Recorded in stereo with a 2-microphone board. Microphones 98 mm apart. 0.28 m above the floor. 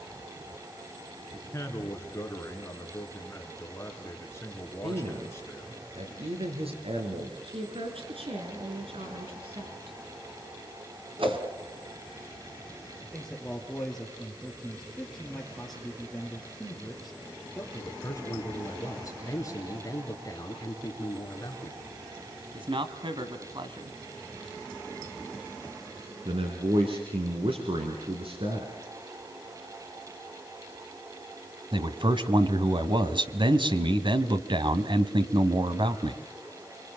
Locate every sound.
1.3 s a man speaking: 25° left (ahead or behind), 4.5 m
4.8 s a man speaking: 75° right (ahead or behind), 4.5 m
7.5 s a woman speaking: 65° right (ahead or behind), 4.5 m
11.2 s a whoosh: 65° right (ahead or behind), 3 m
13.0 s a man speaking: 5° left (ahead or behind), 5.5 m
17.7 s a man speaking: 35° left (ahead or behind), 4 m
22.5 s a man speaking: 55° right (ahead or behind), 2 m
26.2 s a man speaking: 65° right (ahead or behind), 3 m
31.7 s a man speaking: 55° right (ahead or behind), 1.5 m